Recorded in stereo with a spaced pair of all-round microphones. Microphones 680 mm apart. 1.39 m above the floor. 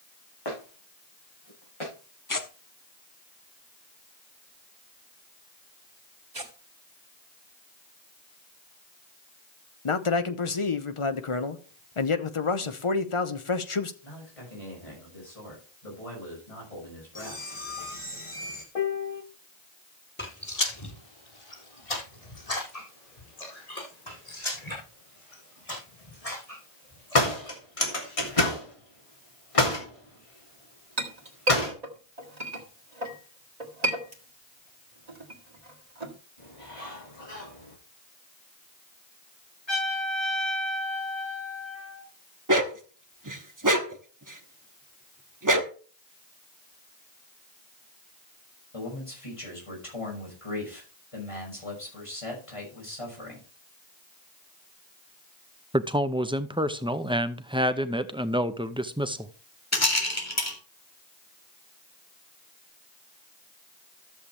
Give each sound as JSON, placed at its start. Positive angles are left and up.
{"t": 0.5, "sound": "footsteps", "side_deg": 35, "distance_m": 5.5}
{"t": 2.3, "sound": "tearing paper", "side_deg": 30, "distance_m": 1.0}
{"t": 6.3, "sound": "tearing paper", "side_deg": -60, "distance_m": 2.0}
{"t": 9.8, "sound": "a man speaking", "side_deg": 50, "distance_m": 0.9}
{"t": 14.0, "sound": "a man speaking", "side_deg": 55, "distance_m": 6.5}
{"t": 17.1, "sound": "a squeak", "side_deg": 50, "distance_m": 2.5}
{"t": 18.8, "sound": "a piano", "side_deg": 60, "distance_m": 0.9}
{"t": 20.2, "sound": "footsteps", "side_deg": 15, "distance_m": 1.6}
{"t": 24.1, "sound": "footsteps", "side_deg": 35, "distance_m": 4.0}
{"t": 27.1, "sound": "a door slam", "side_deg": 55, "distance_m": 3.0}
{"t": 31.0, "sound": "a clink", "side_deg": -70, "distance_m": 1.8}
{"t": 36.4, "sound": "a bird", "side_deg": 55, "distance_m": 9.5}
{"t": 39.7, "sound": "a trumpet", "side_deg": 40, "distance_m": 6.5}
{"t": 42.5, "sound": "a dog barking", "side_deg": -30, "distance_m": 1.0}
{"t": 48.7, "sound": "a man speaking", "side_deg": 50, "distance_m": 5.5}
{"t": 55.7, "sound": "a man speaking", "side_deg": -10, "distance_m": 0.7}
{"t": 59.7, "sound": "a rattle", "side_deg": 20, "distance_m": 2.5}